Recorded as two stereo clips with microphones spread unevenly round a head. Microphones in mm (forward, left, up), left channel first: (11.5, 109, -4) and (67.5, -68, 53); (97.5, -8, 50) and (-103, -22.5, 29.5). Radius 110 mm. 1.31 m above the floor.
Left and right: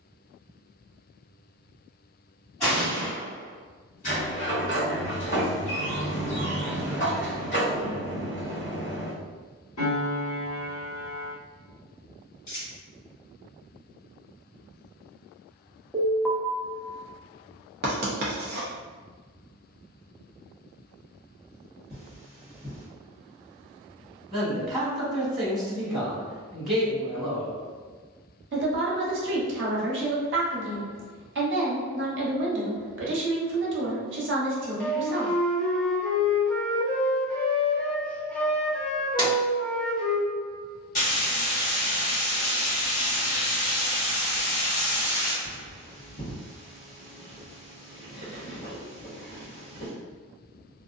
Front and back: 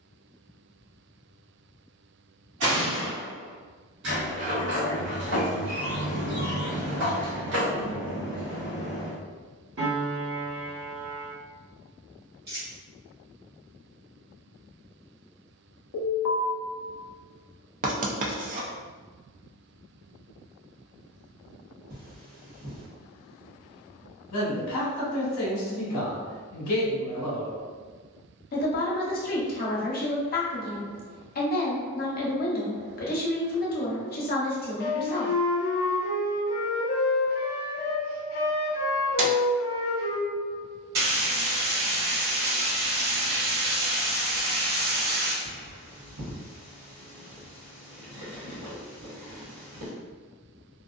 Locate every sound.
2.6 s an explosion: 170° right, 1.7 m
4.0 s a sliding door: 175° left, 0.8 m
9.8 s a piano: 145° left, 1.2 m
12.5 s a dropped coin: 160° left, 1.1 m
15.9 s an alarm: 25° left, 0.7 m
17.8 s writing: 120° right, 0.5 m
21.9 s cutlery clinking: 125° right, 1.1 m
24.3 s a man speaking: 5° left, 0.9 m
28.5 s a woman speaking: 40° right, 0.8 m
34.8 s a flute: 40° left, 0.5 m
39.2 s a drawer: 175° right, 1.4 m
41.0 s frying: 165° left, 1.1 m
45.4 s cutlery clinking: 175° left, 1.2 m